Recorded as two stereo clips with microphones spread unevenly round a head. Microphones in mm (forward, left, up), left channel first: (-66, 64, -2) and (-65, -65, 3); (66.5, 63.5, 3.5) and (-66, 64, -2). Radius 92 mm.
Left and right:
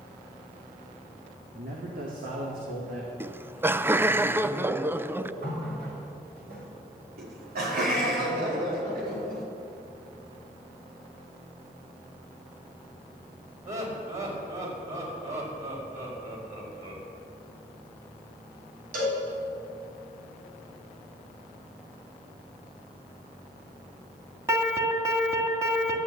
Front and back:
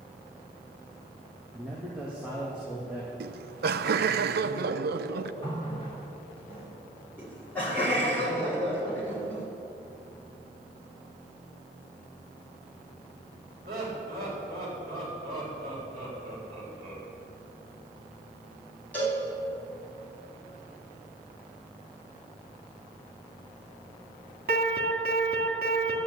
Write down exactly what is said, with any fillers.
Never does silence hold that.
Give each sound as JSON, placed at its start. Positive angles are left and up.
{"t": 1.5, "sound": "a man speaking", "azimuth_deg": -95, "distance_m": 1.7}
{"t": 3.2, "sound": "laughter", "azimuth_deg": -165, "distance_m": 0.7}
{"t": 5.4, "sound": "a running tap", "azimuth_deg": -70, "distance_m": 3.0}
{"t": 7.2, "sound": "laughter", "azimuth_deg": -80, "distance_m": 4.0}
{"t": 13.7, "sound": "laughter", "azimuth_deg": -120, "distance_m": 4.5}
{"t": 18.9, "sound": "a cowbell", "azimuth_deg": -80, "distance_m": 4.0}
{"t": 24.5, "sound": "an alarm", "azimuth_deg": -150, "distance_m": 2.5}